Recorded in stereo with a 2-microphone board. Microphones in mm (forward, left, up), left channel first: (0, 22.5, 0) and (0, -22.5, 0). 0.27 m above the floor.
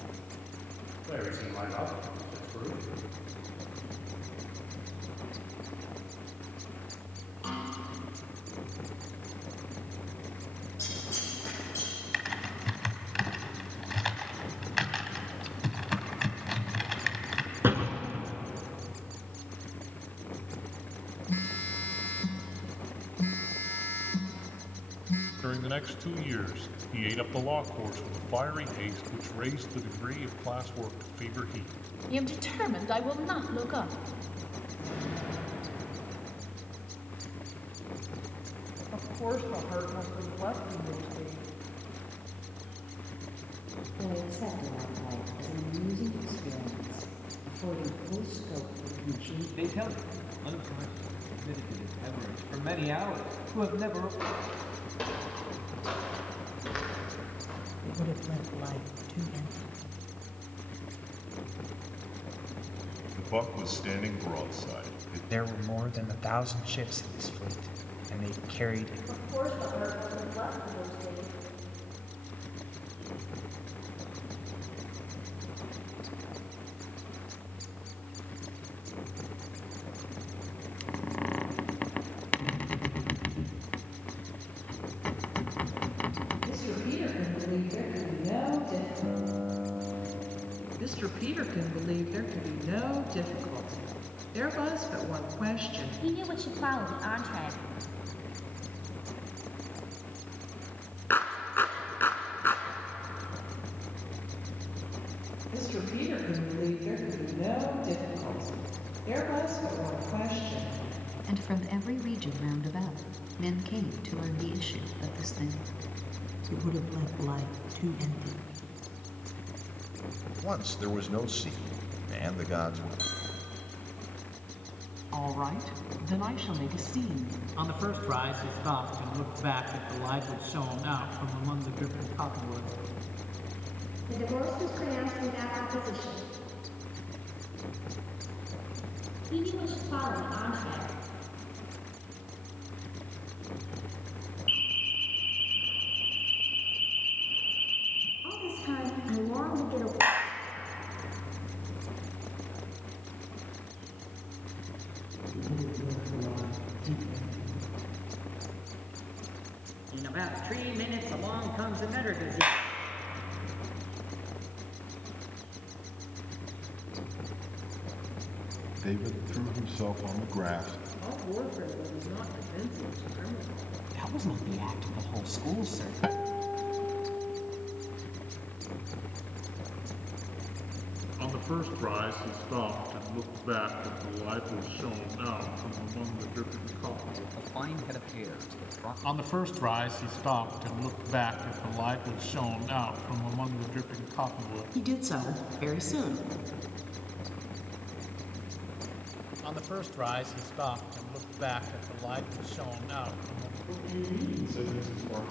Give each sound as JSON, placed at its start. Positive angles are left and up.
{"t": 1.1, "sound": "a man speaking", "side_deg": 80, "distance_m": 6.5}
{"t": 7.4, "sound": "a snare drum", "side_deg": 50, "distance_m": 10.0}
{"t": 10.8, "sound": "scissors", "side_deg": 85, "distance_m": 9.5}
{"t": 12.1, "sound": "typing on a keyboard", "side_deg": 0, "distance_m": 1.6}
{"t": 17.6, "sound": "a door slam", "side_deg": -65, "distance_m": 2.5}
{"t": 21.3, "sound": "a phone buzzing", "side_deg": 55, "distance_m": 1.7}
{"t": 25.4, "sound": "a man speaking", "side_deg": 0, "distance_m": 1.0}
{"t": 32.1, "sound": "a woman speaking", "side_deg": 20, "distance_m": 1.4}
{"t": 34.8, "sound": "an explosion", "side_deg": 50, "distance_m": 8.0}
{"t": 38.9, "sound": "a woman speaking", "side_deg": 40, "distance_m": 1.5}
{"t": 44.0, "sound": "a woman speaking", "side_deg": 30, "distance_m": 4.5}
{"t": 49.6, "sound": "a man speaking", "side_deg": -45, "distance_m": 1.4}
{"t": 54.2, "sound": "footsteps", "side_deg": 25, "distance_m": 9.5}
{"t": 57.9, "sound": "a man speaking", "side_deg": 20, "distance_m": 1.2}
{"t": 63.2, "sound": "a man speaking", "side_deg": 15, "distance_m": 1.7}
{"t": 65.3, "sound": "a man speaking", "side_deg": 20, "distance_m": 1.0}
{"t": 69.1, "sound": "a woman speaking", "side_deg": 55, "distance_m": 9.5}
{"t": 80.8, "sound": "a squeak", "side_deg": 40, "distance_m": 0.5}
{"t": 86.5, "sound": "a woman speaking", "side_deg": 75, "distance_m": 7.0}
{"t": 89.0, "sound": "a guitar", "side_deg": -50, "distance_m": 1.7}
{"t": 90.8, "sound": "a woman speaking", "side_deg": -25, "distance_m": 3.5}
{"t": 96.0, "sound": "a woman speaking", "side_deg": 20, "distance_m": 1.4}
{"t": 101.1, "sound": "a clap", "side_deg": 60, "distance_m": 2.0}
{"t": 105.5, "sound": "a woman speaking", "side_deg": 75, "distance_m": 7.0}
{"t": 111.3, "sound": "a woman speaking", "side_deg": 15, "distance_m": 1.7}
{"t": 116.5, "sound": "a man speaking", "side_deg": -60, "distance_m": 2.5}
{"t": 120.4, "sound": "a man speaking", "side_deg": 15, "distance_m": 0.9}
{"t": 123.0, "sound": "a clink", "side_deg": 30, "distance_m": 5.0}
{"t": 125.1, "sound": "a woman speaking", "side_deg": -20, "distance_m": 1.8}
{"t": 127.6, "sound": "a man speaking", "side_deg": -55, "distance_m": 2.5}
{"t": 134.1, "sound": "a woman speaking", "side_deg": 5, "distance_m": 4.5}
{"t": 139.3, "sound": "a woman speaking", "side_deg": 35, "distance_m": 8.0}
{"t": 144.5, "sound": "an alarm", "side_deg": 35, "distance_m": 3.0}
{"t": 148.2, "sound": "a woman speaking", "side_deg": 60, "distance_m": 4.0}
{"t": 150.0, "sound": "a clap", "side_deg": -50, "distance_m": 1.4}
{"t": 155.3, "sound": "a man speaking", "side_deg": 60, "distance_m": 8.0}
{"t": 159.9, "sound": "a man speaking", "side_deg": -60, "distance_m": 3.5}
{"t": 162.4, "sound": "a clap", "side_deg": -35, "distance_m": 1.6}
{"t": 168.8, "sound": "a man speaking", "side_deg": -20, "distance_m": 1.2}
{"t": 171.0, "sound": "a woman speaking", "side_deg": 70, "distance_m": 3.5}
{"t": 173.9, "sound": "a woman speaking", "side_deg": -10, "distance_m": 2.0}
{"t": 176.0, "sound": "a guitar", "side_deg": -5, "distance_m": 0.7}
{"t": 181.2, "sound": "a man speaking", "side_deg": -40, "distance_m": 2.5}
{"t": 187.4, "sound": "a man speaking", "side_deg": 30, "distance_m": 1.1}
{"t": 189.0, "sound": "a man speaking", "side_deg": 25, "distance_m": 1.4}
{"t": 194.8, "sound": "a woman speaking", "side_deg": 0, "distance_m": 3.0}
{"t": 199.4, "sound": "a man speaking", "side_deg": -5, "distance_m": 1.1}
{"t": 203.7, "sound": "a man speaking", "side_deg": 80, "distance_m": 8.5}